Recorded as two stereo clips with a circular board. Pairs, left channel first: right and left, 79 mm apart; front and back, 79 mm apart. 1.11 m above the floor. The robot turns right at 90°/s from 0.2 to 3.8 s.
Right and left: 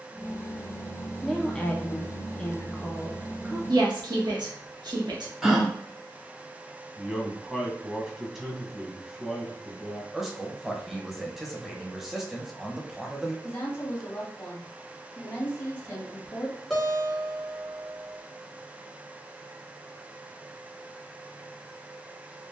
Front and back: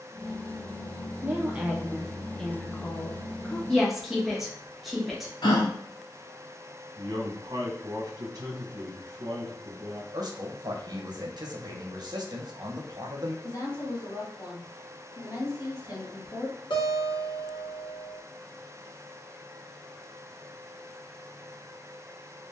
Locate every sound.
1.2 s a woman speaking: 170° right, 0.6 m; by 3.6 s 45° left, 0.6 m
3.7 s a woman speaking: 80° left, 1.2 m; by 5.3 s 90° left, 1.2 m
5.4 s a gasp: 5° left, 1.0 m
7.0 s a man speaking: 175° left, 1.1 m
10.1 s a man speaking: 175° left, 0.9 m
13.4 s a woman speaking: 25° right, 2.0 m
16.7 s a guitar: 5° right, 1.3 m